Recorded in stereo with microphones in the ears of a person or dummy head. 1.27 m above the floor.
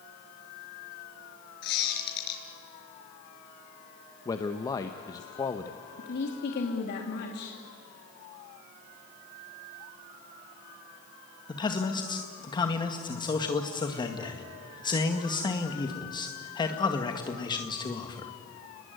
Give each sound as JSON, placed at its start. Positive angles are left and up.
{"t": 1.6, "sound": "a squeak", "side_deg": 60, "distance_m": 4.5}
{"t": 4.2, "sound": "a man speaking", "side_deg": 20, "distance_m": 0.9}
{"t": 6.0, "sound": "a woman speaking", "side_deg": 50, "distance_m": 2.5}
{"t": 11.5, "sound": "a man speaking", "side_deg": 20, "distance_m": 2.0}